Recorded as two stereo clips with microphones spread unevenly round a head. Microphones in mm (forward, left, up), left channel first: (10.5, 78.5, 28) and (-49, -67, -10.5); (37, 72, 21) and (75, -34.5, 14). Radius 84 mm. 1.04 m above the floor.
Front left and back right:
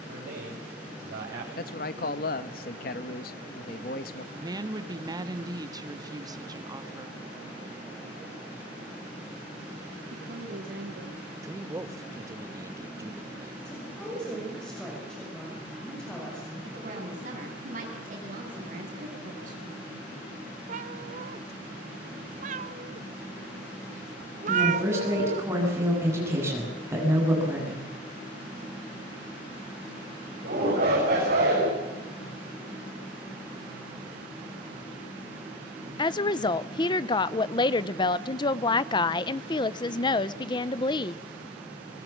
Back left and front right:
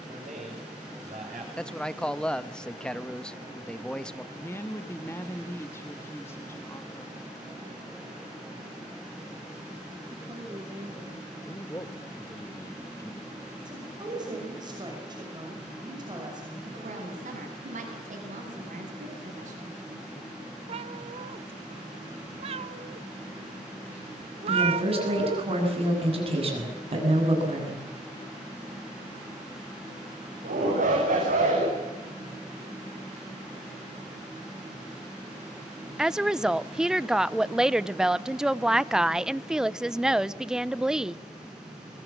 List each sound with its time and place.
0.1 s a man speaking: 120° right, 6 m
1.6 s a man speaking: 25° left, 1.0 m
4.3 s a woman speaking: 175° right, 1.7 m
10.1 s a woman speaking: 135° right, 3 m
11.4 s a man speaking: straight behind, 1.2 m
13.7 s a woman speaking: 20° right, 6 m
16.6 s a woman speaking: 65° right, 7.5 m
20.7 s a cat meowing: 65° right, 0.7 m
24.5 s a woman speaking: 35° right, 9 m
30.4 s a shout: 70° right, 7.5 m
36.0 s a woman speaking: 5° left, 0.6 m